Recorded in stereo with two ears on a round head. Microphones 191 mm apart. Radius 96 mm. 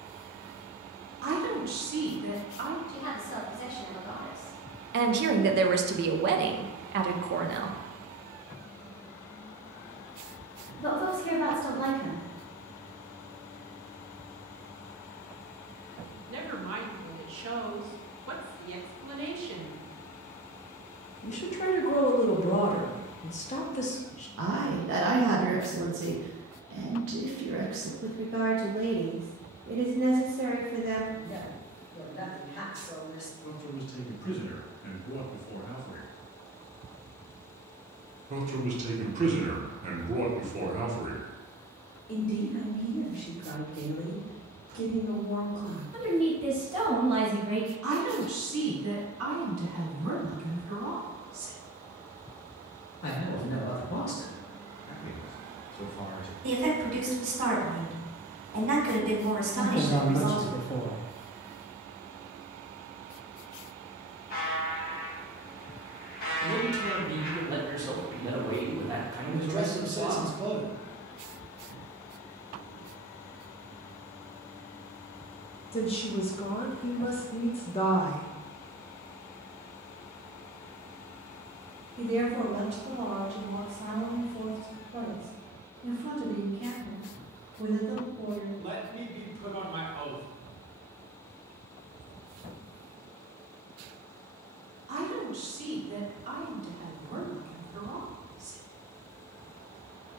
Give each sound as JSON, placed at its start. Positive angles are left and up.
{"t": 1.2, "sound": "a woman speaking", "side_deg": -45, "distance_m": 0.8}
{"t": 2.9, "sound": "a woman speaking", "side_deg": 65, "distance_m": 1.5}
{"t": 4.9, "sound": "a woman speaking", "side_deg": -50, "distance_m": 0.5}
{"t": 10.8, "sound": "a woman speaking", "side_deg": 25, "distance_m": 1.8}
{"t": 16.3, "sound": "a woman speaking", "side_deg": -70, "distance_m": 0.9}
{"t": 21.2, "sound": "a woman speaking", "side_deg": 35, "distance_m": 0.6}
{"t": 24.4, "sound": "a woman speaking", "side_deg": -60, "distance_m": 0.6}
{"t": 28.0, "sound": "a woman speaking", "side_deg": -40, "distance_m": 0.5}
{"t": 31.1, "sound": "a woman speaking", "side_deg": 50, "distance_m": 1.9}
{"t": 33.4, "sound": "a man speaking", "side_deg": 50, "distance_m": 1.3}
{"t": 38.3, "sound": "a man speaking", "side_deg": -35, "distance_m": 0.9}
{"t": 42.1, "sound": "a woman speaking", "side_deg": 40, "distance_m": 1.0}
{"t": 45.9, "sound": "a woman speaking", "side_deg": -30, "distance_m": 1.9}
{"t": 47.8, "sound": "a woman speaking", "side_deg": -70, "distance_m": 1.4}
{"t": 53.0, "sound": "a man speaking", "side_deg": 50, "distance_m": 0.6}
{"t": 54.9, "sound": "a man speaking", "side_deg": 25, "distance_m": 0.7}
{"t": 56.4, "sound": "a woman speaking", "side_deg": -75, "distance_m": 1.9}
{"t": 59.6, "sound": "a man speaking", "side_deg": 15, "distance_m": 0.6}
{"t": 64.3, "sound": "a buzzer", "side_deg": 45, "distance_m": 1.5}
{"t": 66.4, "sound": "a man speaking", "side_deg": -15, "distance_m": 0.8}
{"t": 69.2, "sound": "a man speaking", "side_deg": -20, "distance_m": 1.0}
{"t": 75.7, "sound": "a woman speaking", "side_deg": 30, "distance_m": 0.6}
{"t": 82.0, "sound": "a woman speaking", "side_deg": -30, "distance_m": 0.9}
{"t": 88.6, "sound": "a man speaking", "side_deg": -25, "distance_m": 1.3}
{"t": 94.9, "sound": "a woman speaking", "side_deg": -35, "distance_m": 1.1}